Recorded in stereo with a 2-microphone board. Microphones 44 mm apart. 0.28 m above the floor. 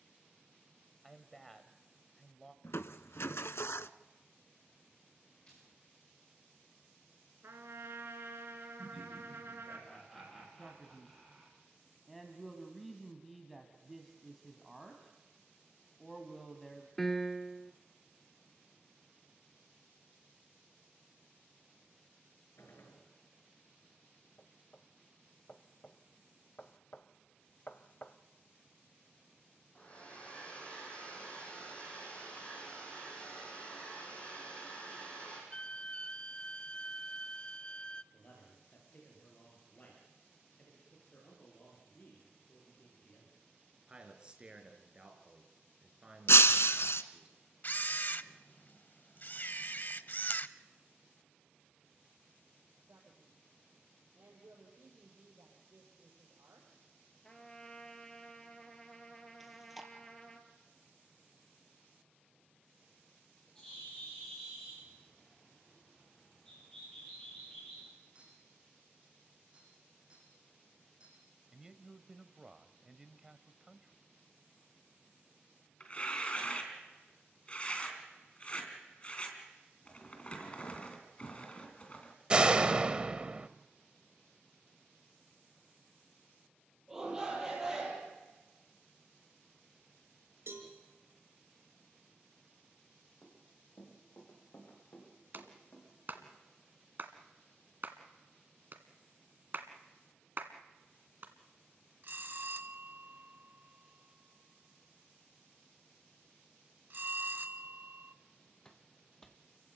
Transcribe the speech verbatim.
I am bad. I am locked in. Socrates. And will the reason be that this is his art? Or will there... Pilate stared at her doubtfully, and finally asked you. Socrates. And will the reason be that this is his art? And yet you have been abroad and in Catholic country.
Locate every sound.
1.0 s a man speaking: 10° left (ahead or behind), 1.6 m
2.6 s crushing: 75° left (ahead or behind), 0.5 m
5.5 s a splash: 25° left (ahead or behind), 9 m
7.4 s a trumpet: 65° right (ahead or behind), 2.5 m
8.8 s laughter: 5° left (ahead or behind), 9.5 m
10.6 s a man speaking: centre (ahead or behind), 1.9 m
17.0 s a piano: 5° left (ahead or behind), 0.8 m
22.6 s a gunshot: 75° left (ahead or behind), 5 m
24.4 s knocking: 40° left (ahead or behind), 0.7 m
29.8 s a hair dryer: 30° left (ahead or behind), 7.5 m
35.5 s a violin: 30° left (ahead or behind), 0.7 m
38.1 s a man speaking: 40° left (ahead or behind), 6.5 m
43.9 s a man speaking: 20° right (ahead or behind), 4 m
46.3 s breaking glass: 75° left (ahead or behind), 1.0 m
47.6 s a camera shutter: 45° left (ahead or behind), 0.6 m
52.9 s a man speaking: 75° right (ahead or behind), 7 m
57.2 s a trumpet: 10° left (ahead or behind), 1.8 m
59.4 s chewing: 5° right (ahead or behind), 2.5 m
63.5 s a bird: 15° left (ahead or behind), 9 m
68.2 s a clink: 25° right (ahead or behind), 10 m
71.5 s a man speaking: 10° right (ahead or behind), 1.0 m
75.8 s tearing paper: 30° left (ahead or behind), 3 m
82.3 s a door slam: 25° right (ahead or behind), 0.9 m
86.9 s a shout: 10° right (ahead or behind), 8.5 m
90.5 s a cowbell: 75° right (ahead or behind), 4.5 m
93.2 s running footsteps: 45° left (ahead or behind), 9 m; by 96.3 s 50° left (ahead or behind), 11.5 m
95.3 s a clap: 50° right (ahead or behind), 2.0 m
102.0 s a bell: 50° right (ahead or behind), 1.0 m
108.7 s footsteps: 15° left (ahead or behind), 2.0 m